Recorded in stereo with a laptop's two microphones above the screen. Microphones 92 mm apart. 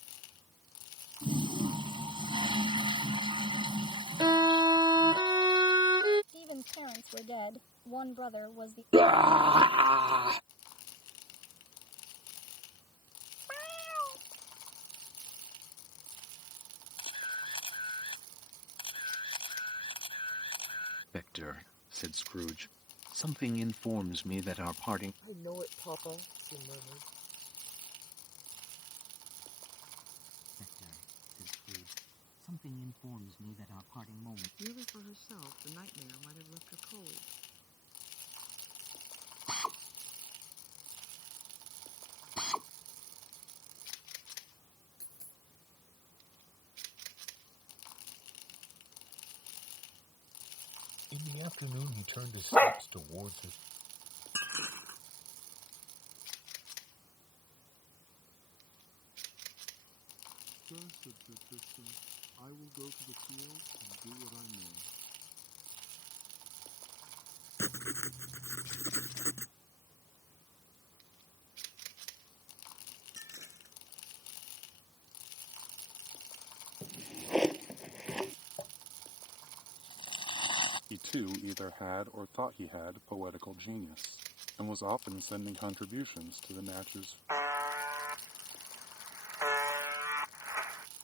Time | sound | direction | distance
1.2 | a toilet flushing | 75° right (ahead or behind) | ?
4.2 | a violin | 55° right (ahead or behind) | ?
6.3 | a woman speaking | 80° left | ?
8.9 | a scream | 80° right | ?
13.5 | a cat meowing | 10° left (ahead or behind) | ?
17.0 | a camera shutter | 90° left | ?
21.1 | a man speaking | 10° left (ahead or behind) | ?
25.2 | a woman speaking | 50° left (ahead or behind) | ?
30.6 | a man speaking | 5° left (ahead or behind) | ?
34.6 | a woman speaking | 10° left (ahead or behind) | ?
39.5 | a drill | 10° left (ahead or behind) | ?
45.0 | a dropped coin | 45° right (ahead or behind) | ?
51.1 | a man speaking | 75° right (ahead or behind) | ?
52.5 | a dog barking | 15° left (ahead or behind) | ?
54.4 | dishes clattering | 30° right (ahead or behind) | ?
60.7 | a man speaking | 50° right (ahead or behind) | ?
67.6 | writing | 30° left (ahead or behind) | ?
73.2 | dishes clattering | 35° right (ahead or behind) | ?
76.8 | a drawer | 10° right (ahead or behind) | ?
78.6 | crumpling | 65° left (ahead or behind) | ?
80.9 | a man speaking | 70° right (ahead or behind) | ?
87.3 | a buzzer | 35° right (ahead or behind) | ?